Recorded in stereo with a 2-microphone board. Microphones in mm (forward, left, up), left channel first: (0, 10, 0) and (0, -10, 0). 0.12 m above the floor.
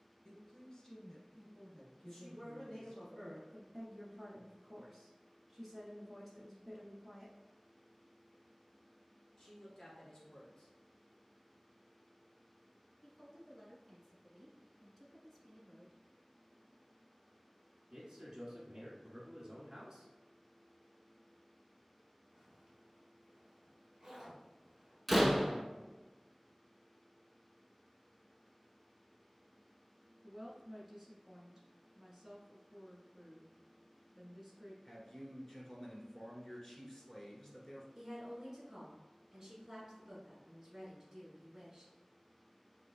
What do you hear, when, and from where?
0.2 s a woman speaking: 30° left (ahead or behind), 1.3 m
2.0 s a man speaking: 15° left (ahead or behind), 2.0 m
3.5 s a woman speaking: 5° left (ahead or behind), 1.2 m
9.4 s a woman speaking: 20° left (ahead or behind), 1.6 m
13.0 s a woman speaking: centre (ahead or behind), 1.1 m
17.9 s a man speaking: 20° right (ahead or behind), 1.1 m
22.3 s a zipper: 25° right (ahead or behind), 1.3 m
25.1 s a door slam: centre (ahead or behind), 0.7 m
30.2 s a woman speaking: 10° right (ahead or behind), 1.1 m
34.9 s a man speaking: 15° left (ahead or behind), 1.4 m
38.0 s a woman speaking: 25° right (ahead or behind), 1.7 m